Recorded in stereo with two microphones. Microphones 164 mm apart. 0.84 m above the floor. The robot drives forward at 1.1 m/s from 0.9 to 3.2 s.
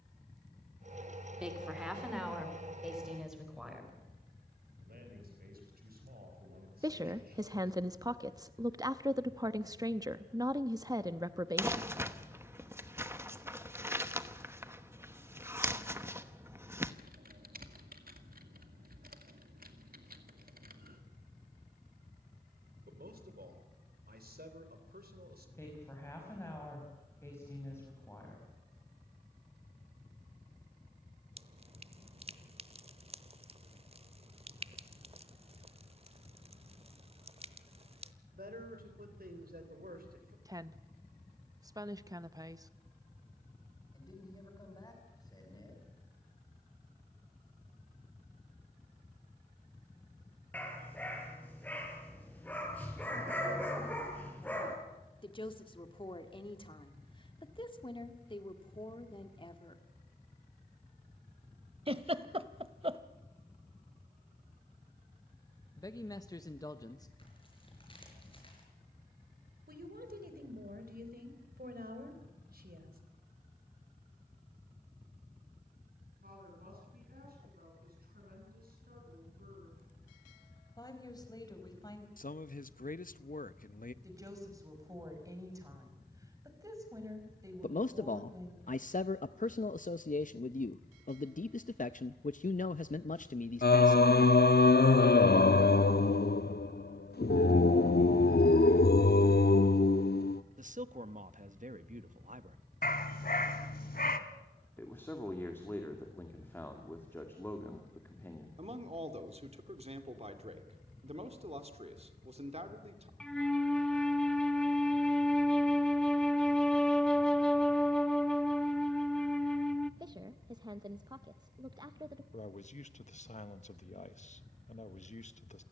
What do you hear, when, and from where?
1.4 s a woman speaking: 5° right (ahead or behind), 2.5 m
4.8 s a man speaking: 70° right (ahead or behind), 4 m
6.8 s a woman speaking: 25° right (ahead or behind), 0.8 m
11.6 s crumpling: 15° right (ahead or behind), 1.0 m
17.0 s typing on a keyboard: 65° right (ahead or behind), 2 m
22.9 s a man speaking: 70° right (ahead or behind), 3.5 m
25.6 s a woman speaking: 15° left (ahead or behind), 4.5 m
31.4 s dripping: 40° right (ahead or behind), 0.9 m
38.3 s a man speaking: 65° right (ahead or behind), 4.5 m
40.5 s a woman speaking: 20° right (ahead or behind), 0.9 m
43.9 s a man speaking: 25° left (ahead or behind), 6.5 m
50.5 s a dog barking: 10° left (ahead or behind), 4 m
55.2 s a woman speaking: 30° left (ahead or behind), 1.9 m
61.9 s a giggle: 35° right (ahead or behind), 0.9 m
65.8 s a man speaking: 20° left (ahead or behind), 1.0 m
67.2 s tearing paper: 30° left (ahead or behind), 6 m
69.7 s a woman speaking: 65° right (ahead or behind), 4 m
76.2 s a woman speaking: 65° right (ahead or behind), 9.5 m
80.8 s a woman speaking: 25° left (ahead or behind), 4.5 m
82.2 s a man speaking: 55° left (ahead or behind), 0.8 m
84.0 s a woman speaking: 20° right (ahead or behind), 5 m
87.6 s a man speaking: 50° left (ahead or behind), 0.6 m
93.6 s singing: 75° left (ahead or behind), 0.7 m
100.6 s a man speaking: 50° right (ahead or behind), 0.9 m
102.8 s a dog barking: 65° left (ahead or behind), 1.5 m
104.8 s a man speaking: 15° left (ahead or behind), 2 m
108.6 s a man speaking: 40° right (ahead or behind), 2.5 m
113.2 s a flute: 5° left (ahead or behind), 0.9 m
120.0 s a woman speaking: 25° right (ahead or behind), 0.8 m
122.3 s a man speaking: 45° left (ahead or behind), 1.1 m